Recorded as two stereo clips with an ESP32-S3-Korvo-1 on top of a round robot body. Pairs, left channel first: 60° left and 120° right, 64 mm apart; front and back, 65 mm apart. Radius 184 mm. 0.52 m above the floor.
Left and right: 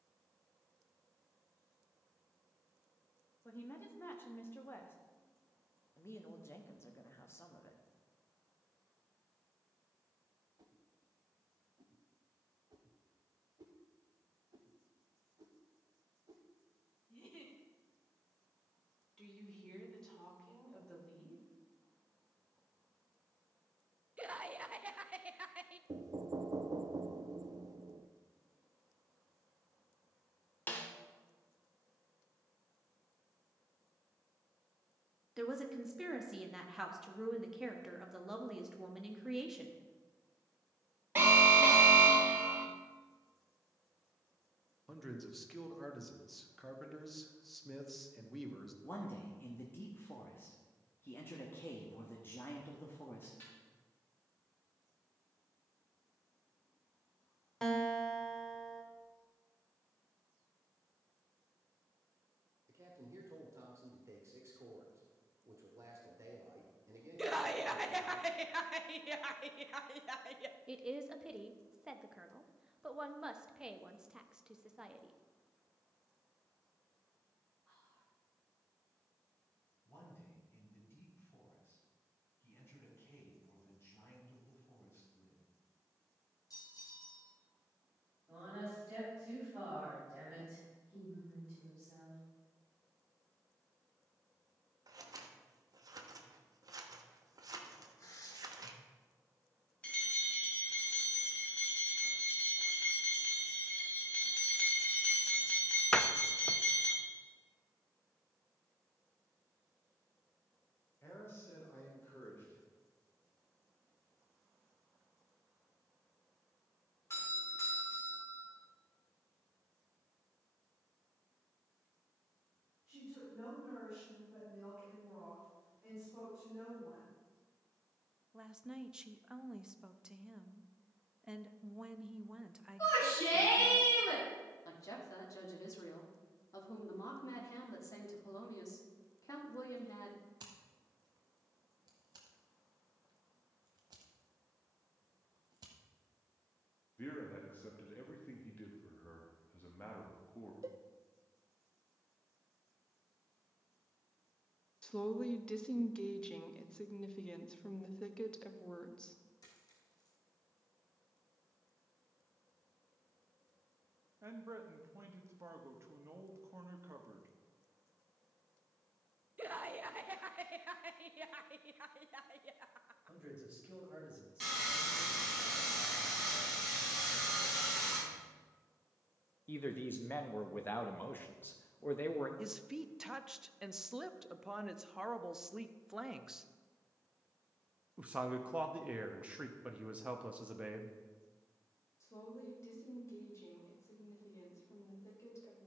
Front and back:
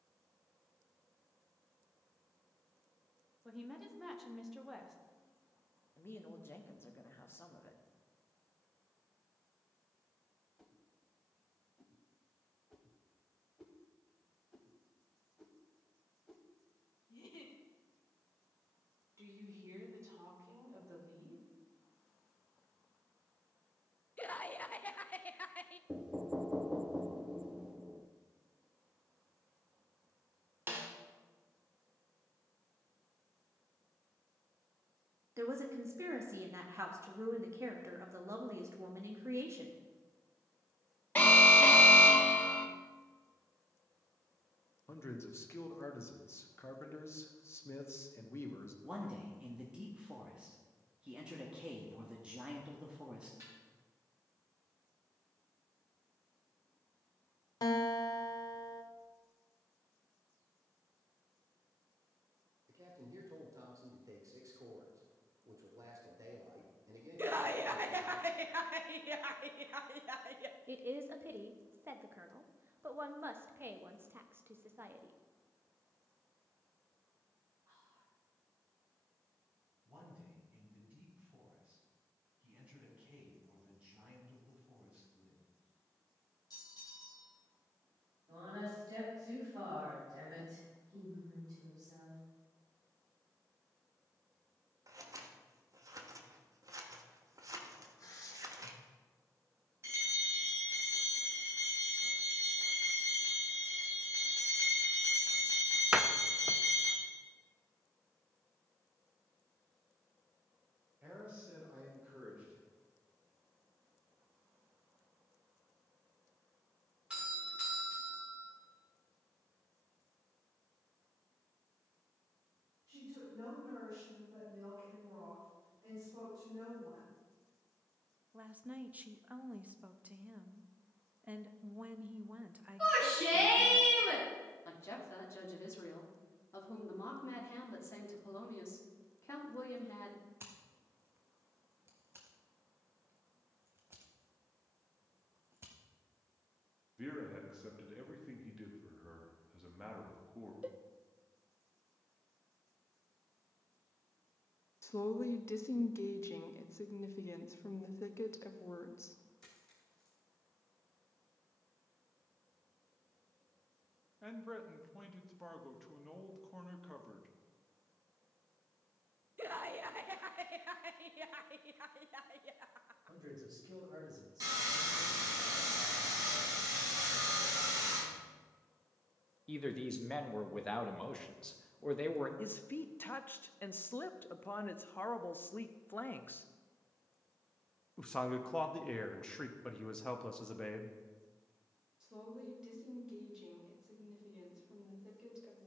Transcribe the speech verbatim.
So he met his match in Mister West. Me and old Jenkins are going to have some of it. Do you hear the talking of the lead? There was a conspiracy in that house to ruin the character of the loveliest woman in creation. Hundreds of skilled artisans, carpenters, smiths, and weavers. One day, in the deep forest, he entered a cave where the giant of the forest The captain here told Thompson to take six cords, which would last till daylight, and again... It is a pity, said the colonel, but one must pay one's tax to society. One day, in the deep forest, he entered a cave where the giant of the forest lived. Gone a step too far, damn it, he murmured to himself. Harris said I encouraged him. She took no nourishment but milk and broth, and spoke to no one. Last night she only spoke to him, and when he went, I... For shame! Like Jephthah, judge of Israel, of whom the mock-mad Hamlet sang to Polonius, Count William had... Vera had accepted everything he did for her as a matter of course. Slowly disengaging its significance from the thicket of words. And Breton pointed Spargo to an old corner cupboard. Hundreds of skilled artisans. Either these men were without emotions, or they were... His feet touched and slipped upon its horrible sleek flanks. Usanga clawed the air and shrieked, but he was helpless as a babe. Slowly disengaging its significance from the thicket of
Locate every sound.
3.5 s a woman speaking: 95° left, 1.6 m
6.0 s a woman speaking: 35° left, 1.4 m
10.6 s a whoosh: 85° right, 0.5 m
17.1 s a giggle: 10° right, 1.4 m
19.2 s a woman speaking: 140° left, 3 m
24.2 s laughter: 60° right, 0.8 m
25.9 s knocking: 100° right, 0.6 m
30.7 s a snare drum: 120° left, 1.0 m
35.4 s a woman speaking: 155° left, 1.3 m
41.1 s an alarm: 65° right, 1.6 m
44.9 s a man speaking: 30° right, 1.3 m
48.8 s a man speaking: 110° left, 1.4 m
53.4 s a snare drum: 120° left, 3.5 m
57.6 s a guitar: 25° right, 0.7 m
62.7 s a man speaking: 160° right, 1.7 m
67.2 s laughter: 155° left, 0.9 m
70.7 s a woman speaking: 170° left, 1.0 m
77.7 s whispering: 135° left, 5 m
79.8 s a man speaking: 115° left, 4.5 m
86.5 s a bell: 30° left, 3 m
88.3 s a woman speaking: 155° left, 4 m
94.9 s scissors: 145° right, 1.0 m
98.0 s tearing paper: 30° left, 1.9 m
99.8 s a bell: 130° left, 2.5 m
105.9 s a door slam: 120° left, 0.8 m
111.0 s a man speaking: 110° left, 3 m
117.1 s a doorbell: 105° left, 3.5 m
122.9 s a woman speaking: 155° left, 4.5 m
128.3 s a woman speaking: straight behind, 0.9 m
132.8 s a shout: 105° left, 2.5 m
134.7 s a woman speaking: 40° left, 1.7 m
140.4 s scissors: 130° right, 0.7 m
147.0 s a man speaking: 105° left, 1.5 m
150.6 s a cowbell: 115° right, 0.8 m
154.8 s a woman speaking: 10° right, 1.0 m
159.4 s a dropped coin: 80° left, 2.5 m
164.2 s a man speaking: 90° right, 1.1 m
169.4 s laughter: 160° right, 0.7 m
173.1 s a man speaking: 165° left, 3.5 m
174.4 s sawing: 145° left, 3.5 m
179.5 s a man speaking: 65° left, 0.8 m
182.4 s a woman speaking: 45° right, 0.8 m
188.0 s a man speaking: 70° right, 1.0 m
192.0 s a woman speaking: 100° left, 3 m